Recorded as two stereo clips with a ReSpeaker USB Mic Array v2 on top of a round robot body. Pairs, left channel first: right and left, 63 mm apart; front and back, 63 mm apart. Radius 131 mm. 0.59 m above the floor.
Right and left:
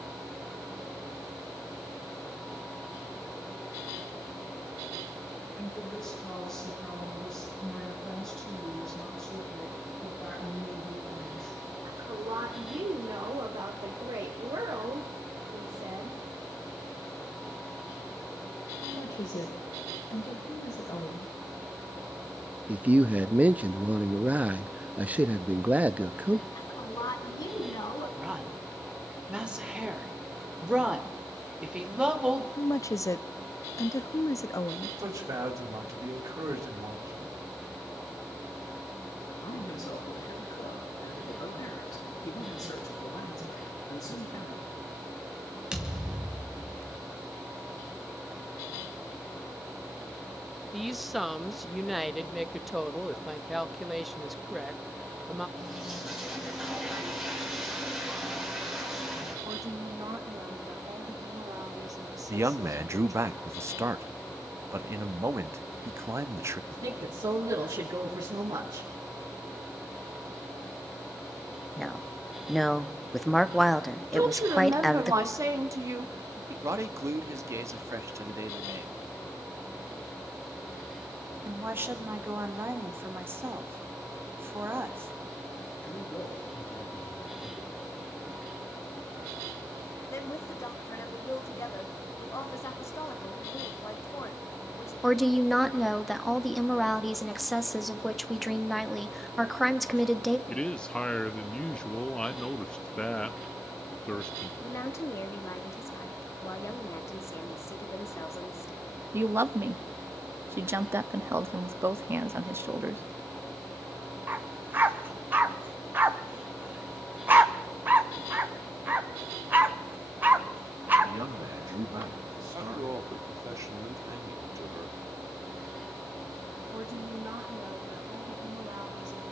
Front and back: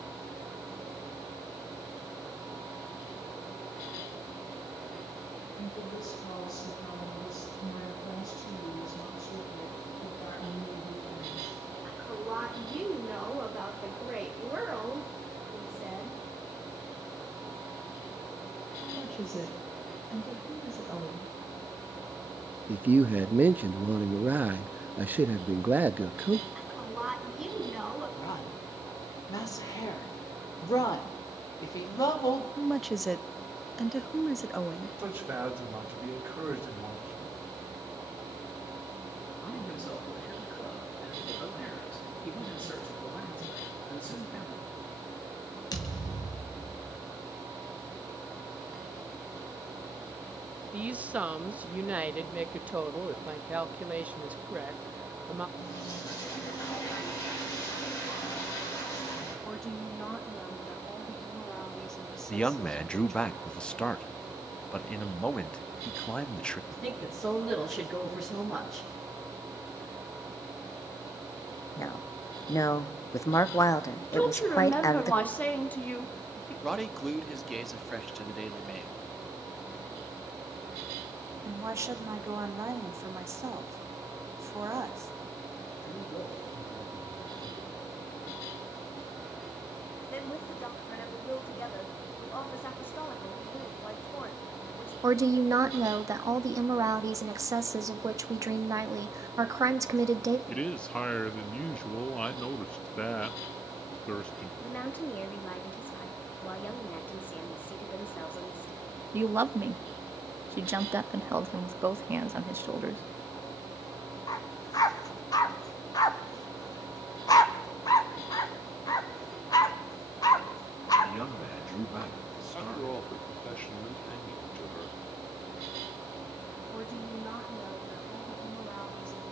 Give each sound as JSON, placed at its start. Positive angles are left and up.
{"t": 5.6, "sound": "a woman speaking", "azimuth_deg": -5, "distance_m": 8.5}
{"t": 11.8, "sound": "a woman speaking", "azimuth_deg": 95, "distance_m": 3.0}
{"t": 18.8, "sound": "a woman speaking", "azimuth_deg": -80, "distance_m": 4.0}
{"t": 22.7, "sound": "a man speaking", "azimuth_deg": 140, "distance_m": 0.7}
{"t": 26.6, "sound": "a woman speaking", "azimuth_deg": -95, "distance_m": 5.0}
{"t": 28.2, "sound": "a woman speaking", "azimuth_deg": 15, "distance_m": 2.0}
{"t": 32.6, "sound": "a woman speaking", "azimuth_deg": -90, "distance_m": 0.8}
{"t": 35.0, "sound": "a man speaking", "azimuth_deg": 120, "distance_m": 3.5}
{"t": 39.4, "sound": "a man speaking", "azimuth_deg": -70, "distance_m": 8.5}
{"t": 45.7, "sound": "a thud", "azimuth_deg": 15, "distance_m": 2.0}
{"t": 50.7, "sound": "a woman speaking", "azimuth_deg": 175, "distance_m": 0.8}
{"t": 55.6, "sound": "a toilet flushing", "azimuth_deg": 10, "distance_m": 6.5}
{"t": 59.4, "sound": "a woman speaking", "azimuth_deg": 80, "distance_m": 2.5}
{"t": 62.3, "sound": "a man speaking", "azimuth_deg": 70, "distance_m": 1.0}
{"t": 66.7, "sound": "a woman speaking", "azimuth_deg": 85, "distance_m": 6.0}
{"t": 71.8, "sound": "a woman speaking", "azimuth_deg": 0, "distance_m": 1.0}
{"t": 74.1, "sound": "a woman speaking", "azimuth_deg": 60, "distance_m": 2.0}
{"t": 76.6, "sound": "a man speaking", "azimuth_deg": 85, "distance_m": 1.5}
{"t": 81.5, "sound": "a woman speaking", "azimuth_deg": 140, "distance_m": 2.0}
{"t": 85.8, "sound": "a man speaking", "azimuth_deg": -25, "distance_m": 7.5}
{"t": 90.1, "sound": "a woman speaking", "azimuth_deg": -55, "distance_m": 1.8}
{"t": 95.0, "sound": "a woman speaking", "azimuth_deg": 180, "distance_m": 1.2}
{"t": 100.5, "sound": "a man speaking", "azimuth_deg": -40, "distance_m": 0.9}
{"t": 104.6, "sound": "a woman speaking", "azimuth_deg": -55, "distance_m": 1.8}
{"t": 109.1, "sound": "a woman speaking", "azimuth_deg": 135, "distance_m": 1.0}
{"t": 114.3, "sound": "a dog barking", "azimuth_deg": 25, "distance_m": 0.7}
{"t": 121.0, "sound": "a man speaking", "azimuth_deg": 95, "distance_m": 6.0}
{"t": 122.5, "sound": "a man speaking", "azimuth_deg": 65, "distance_m": 1.7}
{"t": 126.7, "sound": "a woman speaking", "azimuth_deg": 70, "distance_m": 8.0}